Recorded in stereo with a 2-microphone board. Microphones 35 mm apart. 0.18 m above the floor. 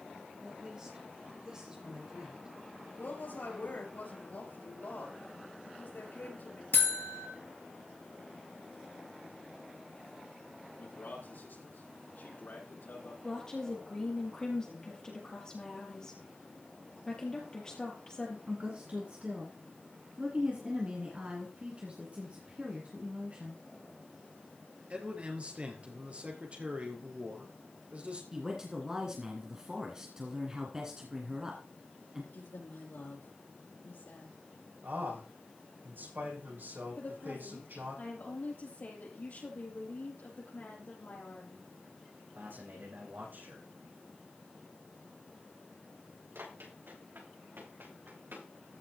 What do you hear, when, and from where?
0.4 s a woman speaking: 25° right (ahead or behind), 4.5 m
3.0 s a woman speaking: 65° left (ahead or behind), 4 m
6.7 s a buzzer: 70° left (ahead or behind), 2.5 m
10.8 s a man speaking: 65° left (ahead or behind), 6.5 m
13.2 s a woman speaking: 20° left (ahead or behind), 5 m
18.5 s a woman speaking: 35° right (ahead or behind), 2.5 m
24.9 s a man speaking: 40° right (ahead or behind), 3.5 m
28.3 s a man speaking: 20° right (ahead or behind), 2.5 m
32.3 s a woman speaking: 75° left (ahead or behind), 5 m
34.8 s a man speaking: 65° right (ahead or behind), 9 m
37.0 s a woman speaking: 50° left (ahead or behind), 6.5 m
42.4 s a man speaking: 65° right (ahead or behind), 7.5 m
46.4 s running footsteps: 85° right, 7.5 m; by 48.5 s 70° right (ahead or behind), 7.5 m